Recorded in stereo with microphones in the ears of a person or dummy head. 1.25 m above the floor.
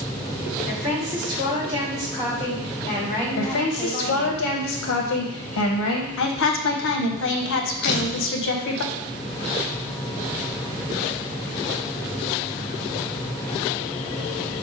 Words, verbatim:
Francis swallowed down his coffee and rang. Francis swallowed down his coffee and rang. I have passed my time in playing cat spring with Sir Geoffrey But.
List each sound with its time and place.
0.7 s a woman speaking: 30° right (ahead or behind), 2 m
3.4 s a woman speaking: 80° left, 0.6 m
6.2 s a woman speaking: 65° left (ahead or behind), 0.6 m
7.8 s a camera shutter: 60° left (ahead or behind), 0.7 m